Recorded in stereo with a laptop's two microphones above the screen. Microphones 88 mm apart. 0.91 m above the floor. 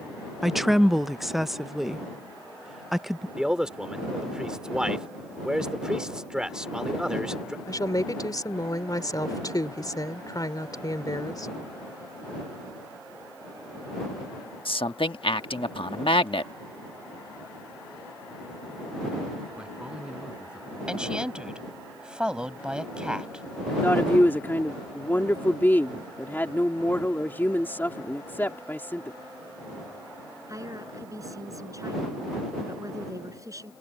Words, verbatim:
I trembled excessively. I could... The oldest woman, the priest's wife, wears the priest's dress, while the others... I shall maybe do some mowing myself, too, he said, trying not to be embarrassed. Something acting upon a magnet. And she entered, followed by a cat. I thought of you as a kind of wonderful being that had no mortal or human suffering except by sympathy. Higher up could be seas in China, but whether they were fishing...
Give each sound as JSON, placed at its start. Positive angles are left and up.
{"t": 0.4, "sound": "a woman speaking", "side_deg": 0}
{"t": 3.4, "sound": "a man speaking", "side_deg": -10}
{"t": 7.7, "sound": "a woman speaking", "side_deg": 45}
{"t": 14.7, "sound": "a man speaking", "side_deg": 75}
{"t": 19.6, "sound": "a man speaking", "side_deg": -10}
{"t": 20.9, "sound": "a woman speaking", "side_deg": -10}
{"t": 23.7, "sound": "a woman speaking", "side_deg": 25}
{"t": 30.5, "sound": "a woman speaking", "side_deg": -40}